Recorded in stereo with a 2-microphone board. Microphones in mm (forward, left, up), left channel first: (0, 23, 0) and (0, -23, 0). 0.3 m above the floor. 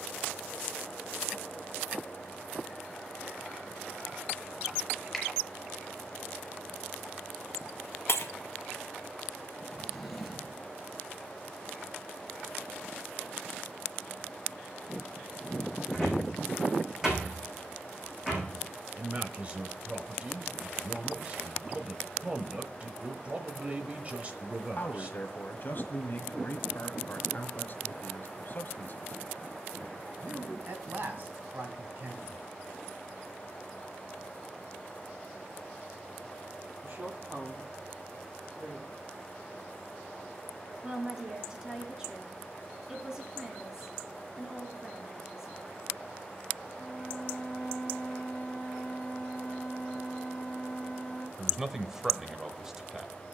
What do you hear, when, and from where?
5.1 s a finger snap: centre (ahead or behind), 5.5 m
8.1 s breaking glass: 70° left (ahead or behind), 1.1 m
9.8 s a drawer: centre (ahead or behind), 1.5 m
15.9 s a cupboard door: 15° right (ahead or behind), 7 m
18.9 s a man speaking: 30° right (ahead or behind), 1.1 m
24.8 s a man speaking: 50° left (ahead or behind), 1.4 m
30.2 s a man speaking: 50° right (ahead or behind), 2.5 m
36.8 s a woman speaking: 80° right, 5 m
40.8 s a woman speaking: 25° right (ahead or behind), 2.5 m
46.7 s a violin: 20° left (ahead or behind), 2.5 m
51.4 s a man speaking: 10° right (ahead or behind), 1.0 m